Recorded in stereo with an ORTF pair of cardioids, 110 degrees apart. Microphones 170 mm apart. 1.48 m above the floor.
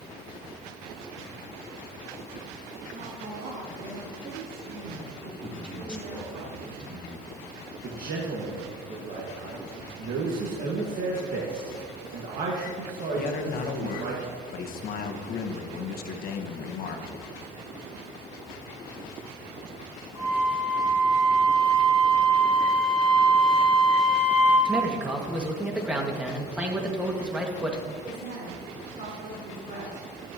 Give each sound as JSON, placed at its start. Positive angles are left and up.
{"t": 2.9, "sound": "a woman speaking", "azimuth_deg": -60, "distance_m": 3.0}
{"t": 5.4, "sound": "a man speaking", "azimuth_deg": 5, "distance_m": 3.0}
{"t": 7.8, "sound": "a man speaking", "azimuth_deg": -60, "distance_m": 1.7}
{"t": 13.2, "sound": "a man speaking", "azimuth_deg": 65, "distance_m": 1.3}
{"t": 20.1, "sound": "a flute", "azimuth_deg": -35, "distance_m": 4.0}
{"t": 24.6, "sound": "a man speaking", "azimuth_deg": -5, "distance_m": 1.8}
{"t": 28.0, "sound": "a woman speaking", "azimuth_deg": -55, "distance_m": 4.0}